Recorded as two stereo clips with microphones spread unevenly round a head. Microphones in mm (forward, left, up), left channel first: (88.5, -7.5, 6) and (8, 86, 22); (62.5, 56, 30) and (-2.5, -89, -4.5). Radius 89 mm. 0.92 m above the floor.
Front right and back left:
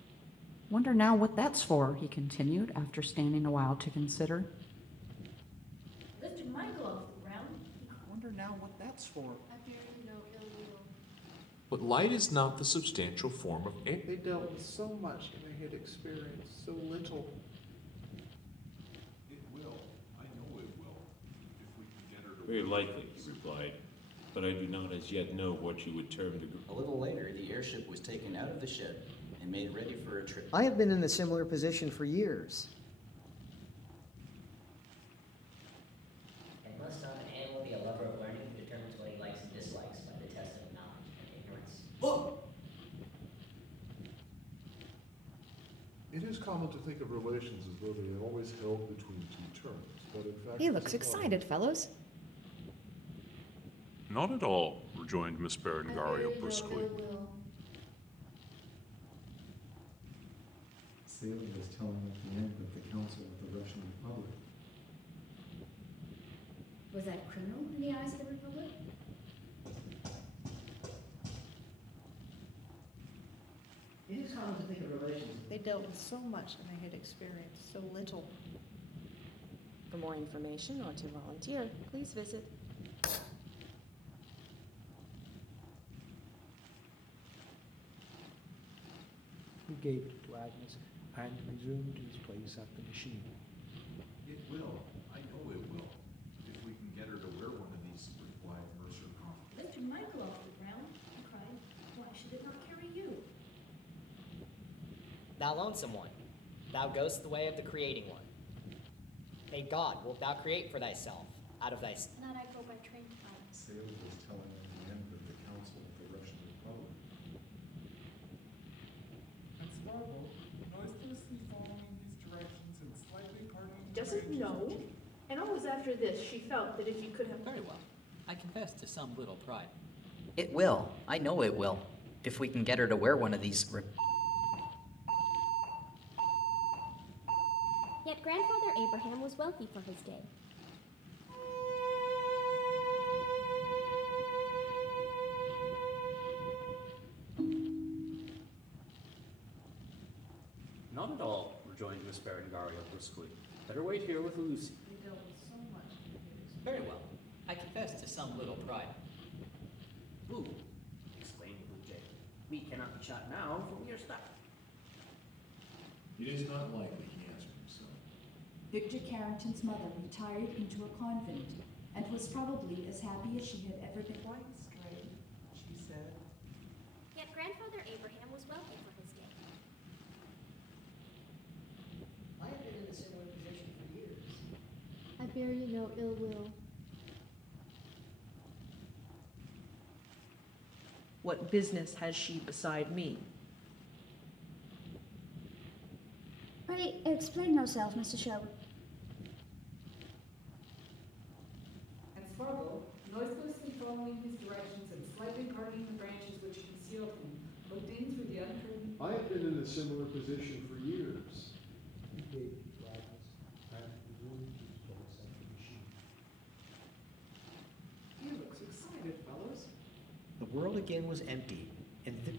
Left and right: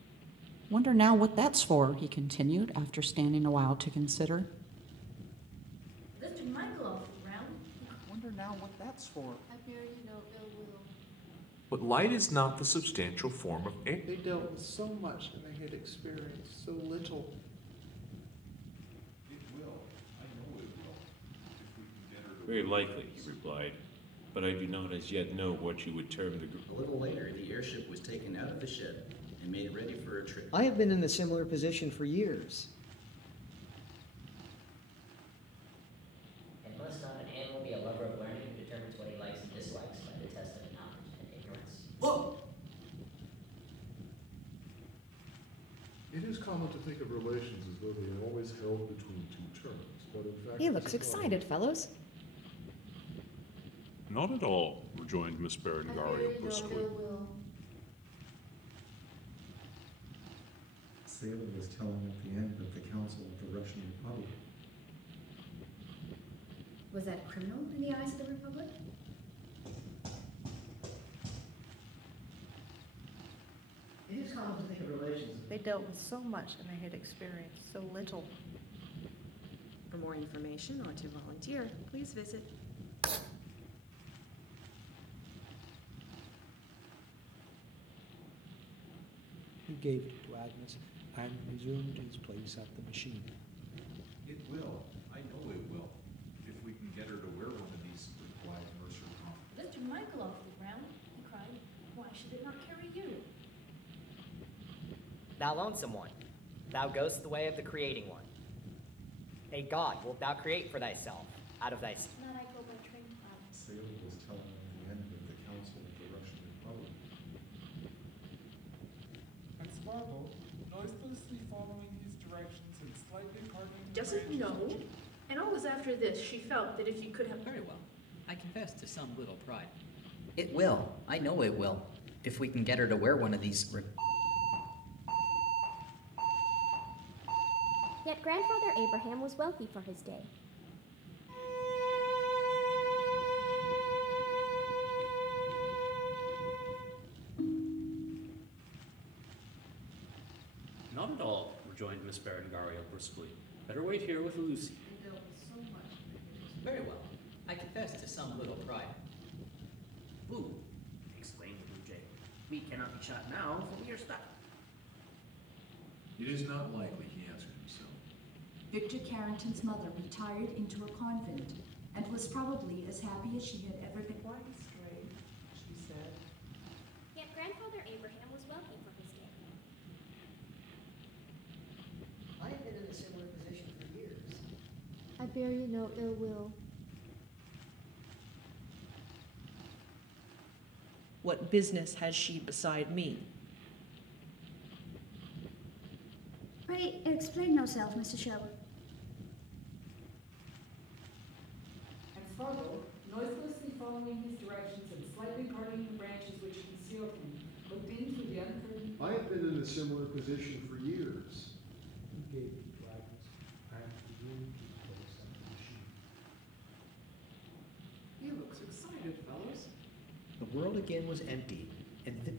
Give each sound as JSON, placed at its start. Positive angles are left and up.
{"t": 0.7, "sound": "a woman speaking", "azimuth_deg": -115, "distance_m": 0.7}
{"t": 6.1, "sound": "a woman speaking", "azimuth_deg": -145, "distance_m": 6.5}
{"t": 8.1, "sound": "a woman speaking", "azimuth_deg": 145, "distance_m": 1.2}
{"t": 9.5, "sound": "a woman speaking", "azimuth_deg": 180, "distance_m": 2.0}
{"t": 11.7, "sound": "a man speaking", "azimuth_deg": -15, "distance_m": 1.2}
{"t": 14.1, "sound": "a woman speaking", "azimuth_deg": -170, "distance_m": 1.8}
{"t": 19.3, "sound": "a man speaking", "azimuth_deg": -175, "distance_m": 7.0}
{"t": 22.5, "sound": "a man speaking", "azimuth_deg": -80, "distance_m": 1.5}
{"t": 26.7, "sound": "a man speaking", "azimuth_deg": 80, "distance_m": 3.0}
{"t": 30.5, "sound": "a man speaking", "azimuth_deg": 10, "distance_m": 0.7}
{"t": 36.6, "sound": "a man speaking", "azimuth_deg": 160, "distance_m": 5.5}
{"t": 42.0, "sound": "a shout", "azimuth_deg": -115, "distance_m": 7.0}
{"t": 46.1, "sound": "a man speaking", "azimuth_deg": 110, "distance_m": 2.0}
{"t": 50.6, "sound": "a woman speaking", "azimuth_deg": 125, "distance_m": 0.7}
{"t": 54.1, "sound": "a man speaking", "azimuth_deg": 30, "distance_m": 0.6}
{"t": 55.9, "sound": "a woman speaking", "azimuth_deg": 150, "distance_m": 4.0}
{"t": 61.1, "sound": "a man speaking", "azimuth_deg": -145, "distance_m": 7.5}
{"t": 66.9, "sound": "a woman speaking", "azimuth_deg": -145, "distance_m": 9.5}
{"t": 69.7, "sound": "knocking", "azimuth_deg": -175, "distance_m": 5.0}
{"t": 74.1, "sound": "a man speaking", "azimuth_deg": -150, "distance_m": 9.5}
{"t": 75.5, "sound": "a woman speaking", "azimuth_deg": -45, "distance_m": 1.3}
{"t": 79.9, "sound": "a woman speaking", "azimuth_deg": 70, "distance_m": 1.0}
{"t": 83.0, "sound": "writing", "azimuth_deg": -55, "distance_m": 1.8}
{"t": 89.7, "sound": "a man speaking", "azimuth_deg": -145, "distance_m": 1.0}
{"t": 94.3, "sound": "a man speaking", "azimuth_deg": -155, "distance_m": 9.5}
{"t": 99.5, "sound": "a woman speaking", "azimuth_deg": -75, "distance_m": 5.0}
{"t": 105.4, "sound": "a man speaking", "azimuth_deg": -20, "distance_m": 1.2}
{"t": 112.2, "sound": "a woman speaking", "azimuth_deg": 120, "distance_m": 2.5}
{"t": 113.5, "sound": "a man speaking", "azimuth_deg": 180, "distance_m": 8.5}
{"t": 119.6, "sound": "a man speaking", "azimuth_deg": -75, "distance_m": 4.0}
{"t": 123.9, "sound": "a woman speaking", "azimuth_deg": -130, "distance_m": 3.0}
{"t": 127.5, "sound": "a man speaking", "azimuth_deg": 95, "distance_m": 1.2}
{"t": 130.4, "sound": "a man speaking", "azimuth_deg": 35, "distance_m": 1.1}
{"t": 134.0, "sound": "an alarm", "azimuth_deg": 180, "distance_m": 8.0}
{"t": 138.1, "sound": "a woman speaking", "azimuth_deg": -65, "distance_m": 0.6}
{"t": 141.3, "sound": "a violin", "azimuth_deg": -155, "distance_m": 3.5}
{"t": 147.4, "sound": "a ringtone", "azimuth_deg": 80, "distance_m": 0.9}
{"t": 150.9, "sound": "a man speaking", "azimuth_deg": -160, "distance_m": 1.8}
{"t": 154.8, "sound": "a woman speaking", "azimuth_deg": -160, "distance_m": 6.0}
{"t": 156.7, "sound": "a man speaking", "azimuth_deg": 110, "distance_m": 3.0}
{"t": 160.3, "sound": "a man speaking", "azimuth_deg": -125, "distance_m": 2.0}
{"t": 166.2, "sound": "a man speaking", "azimuth_deg": -115, "distance_m": 7.0}
{"t": 168.7, "sound": "a woman speaking", "azimuth_deg": -130, "distance_m": 8.5}
{"t": 174.2, "sound": "a woman speaking", "azimuth_deg": 180, "distance_m": 5.0}
{"t": 177.2, "sound": "a woman speaking", "azimuth_deg": 125, "distance_m": 2.5}
{"t": 182.4, "sound": "a man speaking", "azimuth_deg": -90, "distance_m": 5.0}
{"t": 185.2, "sound": "a woman speaking", "azimuth_deg": -170, "distance_m": 0.6}
{"t": 191.2, "sound": "a woman speaking", "azimuth_deg": -140, "distance_m": 0.9}
{"t": 196.7, "sound": "a woman speaking", "azimuth_deg": 75, "distance_m": 1.2}
{"t": 202.2, "sound": "a man speaking", "azimuth_deg": 165, "distance_m": 7.0}
{"t": 209.0, "sound": "a man speaking", "azimuth_deg": -130, "distance_m": 2.5}
{"t": 212.2, "sound": "a man speaking", "azimuth_deg": -125, "distance_m": 3.0}
{"t": 218.2, "sound": "a woman speaking", "azimuth_deg": -135, "distance_m": 9.0}
{"t": 220.4, "sound": "a man speaking", "azimuth_deg": 115, "distance_m": 1.7}